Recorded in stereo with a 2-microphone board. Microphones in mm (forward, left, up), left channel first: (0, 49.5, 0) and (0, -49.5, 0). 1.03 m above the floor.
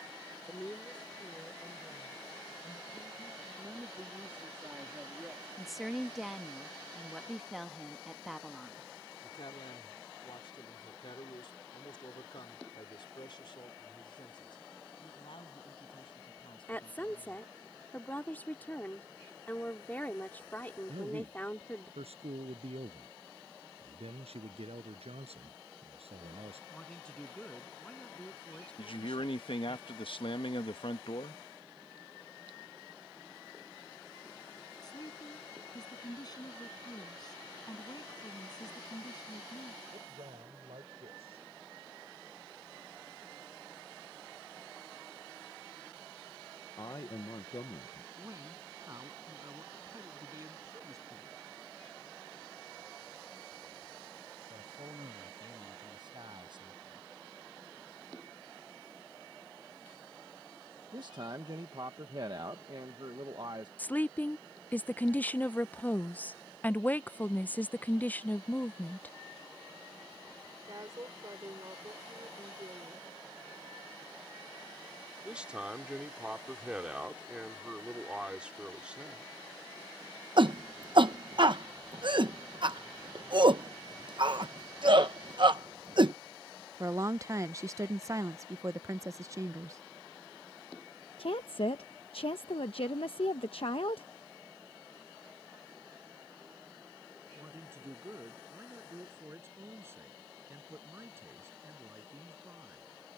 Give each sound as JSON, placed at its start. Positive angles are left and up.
{"t": 0.5, "sound": "a woman speaking", "side_deg": 20}
{"t": 3.6, "sound": "a woman speaking", "side_deg": -20}
{"t": 5.6, "sound": "a woman speaking", "side_deg": 0}
{"t": 9.2, "sound": "a man speaking", "side_deg": 55}
{"t": 15.0, "sound": "a man speaking", "side_deg": 55}
{"t": 16.7, "sound": "a woman speaking", "side_deg": 20}
{"t": 20.9, "sound": "a man speaking", "side_deg": -90}
{"t": 26.7, "sound": "a man speaking", "side_deg": 10}
{"t": 28.8, "sound": "a man speaking", "side_deg": 60}
{"t": 34.8, "sound": "a woman speaking", "side_deg": 40}
{"t": 39.9, "sound": "a man speaking", "side_deg": -80}
{"t": 46.8, "sound": "a man speaking", "side_deg": 40}
{"t": 48.2, "sound": "a man speaking", "side_deg": -30}
{"t": 54.5, "sound": "a man speaking", "side_deg": -50}
{"t": 60.9, "sound": "a man speaking", "side_deg": -45}
{"t": 63.8, "sound": "a woman speaking", "side_deg": 15}
{"t": 70.7, "sound": "a woman speaking", "side_deg": -40}
{"t": 75.2, "sound": "a man speaking", "side_deg": -10}
{"t": 80.4, "sound": "a shout", "side_deg": -50}
{"t": 86.8, "sound": "a woman speaking", "side_deg": -30}
{"t": 91.2, "sound": "a woman speaking", "side_deg": 65}
{"t": 97.3, "sound": "a man speaking", "side_deg": -25}